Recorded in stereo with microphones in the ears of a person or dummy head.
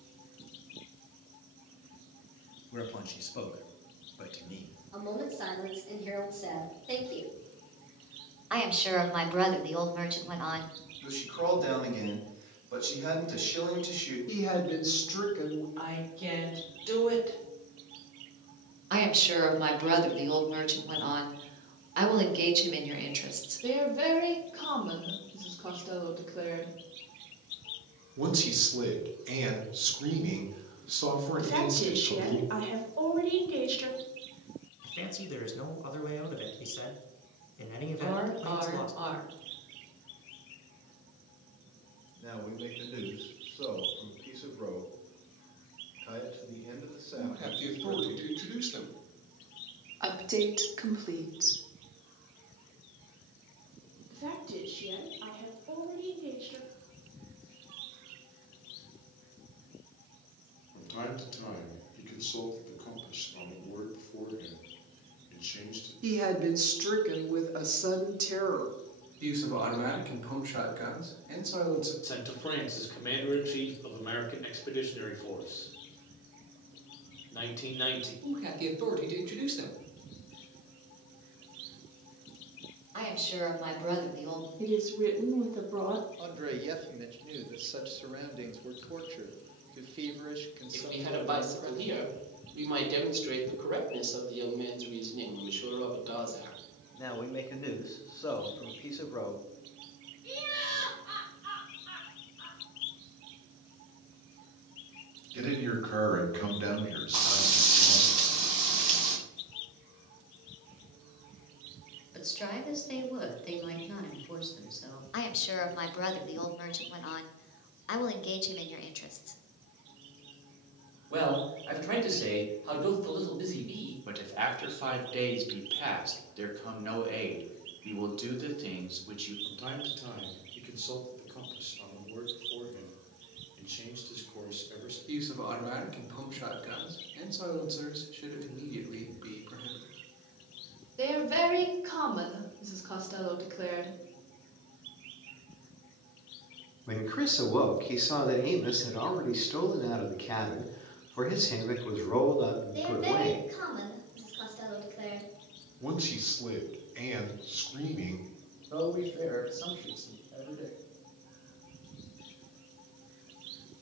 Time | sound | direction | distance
2.7 | a man speaking | 60° left (ahead or behind) | 0.6 m
4.9 | a woman speaking | 35° right (ahead or behind) | 2.5 m
8.5 | a woman speaking | 5° right (ahead or behind) | 0.7 m
11.0 | a man speaking | 65° right (ahead or behind) | 1.8 m
14.3 | a woman speaking | 20° left (ahead or behind) | 0.6 m
15.8 | a woman speaking | 45° right (ahead or behind) | 1.9 m
18.9 | a woman speaking | 50° right (ahead or behind) | 1.0 m
23.6 | a woman speaking | 15° right (ahead or behind) | 0.7 m
28.2 | a man speaking | 70° right (ahead or behind) | 0.8 m
31.4 | a woman speaking | 85° right | 1.2 m
34.8 | a man speaking | 70° left (ahead or behind) | 0.9 m
38.0 | a woman speaking | 10° right (ahead or behind) | 1.2 m
42.2 | a man speaking | 30° right (ahead or behind) | 1.3 m
47.2 | a man speaking | 20° right (ahead or behind) | 1.2 m
50.0 | a woman speaking | 20° right (ahead or behind) | 0.6 m
54.1 | a woman speaking | 60° right (ahead or behind) | 0.7 m
60.7 | a man speaking | 50° left (ahead or behind) | 1.2 m
66.0 | a woman speaking | 50° right (ahead or behind) | 0.8 m
69.2 | a man speaking | 55° right (ahead or behind) | 1.7 m
72.0 | a man speaking | 20° left (ahead or behind) | 1.1 m
78.2 | a man speaking | 55° right (ahead or behind) | 1.1 m
82.9 | a woman speaking | 45° right (ahead or behind) | 1.8 m
84.6 | a woman speaking | 15° right (ahead or behind) | 0.7 m
86.2 | a man speaking | 30° right (ahead or behind) | 0.6 m
90.7 | a woman speaking | 65° right (ahead or behind) | 1.4 m
96.9 | a man speaking | 20° left (ahead or behind) | 0.5 m
100.2 | laughter | 65° right (ahead or behind) | 2.5 m
105.3 | a man speaking | 65° right (ahead or behind) | 1.2 m
107.1 | frying | 40° right (ahead or behind) | 1.7 m
112.1 | a woman speaking | 5° left (ahead or behind) | 1.4 m
115.1 | a woman speaking | 70° left (ahead or behind) | 0.5 m
121.1 | a man speaking | 70° right (ahead or behind) | 1.8 m
124.1 | a man speaking | 35° right (ahead or behind) | 1.1 m
129.4 | a man speaking | 10° right (ahead or behind) | 1.4 m
135.1 | a man speaking | 25° right (ahead or behind) | 1.1 m
141.0 | a woman speaking | 15° right (ahead or behind) | 1.4 m
146.9 | a man speaking | 10° left (ahead or behind) | 0.8 m
152.7 | a woman speaking | 45° right (ahead or behind) | 1.5 m
155.8 | a man speaking | 10° right (ahead or behind) | 0.9 m
158.7 | a man speaking | 25° right (ahead or behind) | 1.3 m